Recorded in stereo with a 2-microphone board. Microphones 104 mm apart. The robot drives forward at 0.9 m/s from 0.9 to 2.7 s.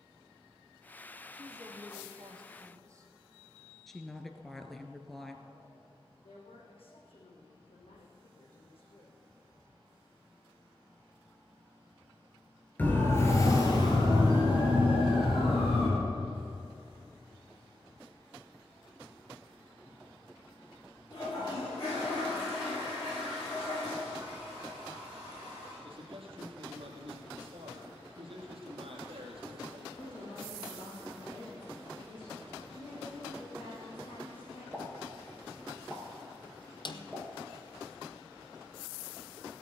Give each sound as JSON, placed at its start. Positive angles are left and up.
{"t": 1.3, "sound": "a woman speaking", "side_deg": -45, "distance_m": 2.5}
{"t": 3.9, "sound": "a woman speaking", "side_deg": 0, "distance_m": 1.2}
{"t": 6.2, "sound": "a woman speaking", "side_deg": 65, "distance_m": 4.5}
{"t": 12.8, "sound": "a siren", "side_deg": 15, "distance_m": 2.5}
{"t": 21.1, "sound": "a toilet flushing", "side_deg": 40, "distance_m": 7.0}
{"t": 25.8, "sound": "a man speaking", "side_deg": -65, "distance_m": 3.0}
{"t": 30.0, "sound": "a woman speaking", "side_deg": 50, "distance_m": 7.0}
{"t": 34.7, "sound": "a pop", "side_deg": 0, "distance_m": 5.5}
{"t": 36.9, "sound": "a snare drum", "side_deg": 50, "distance_m": 0.9}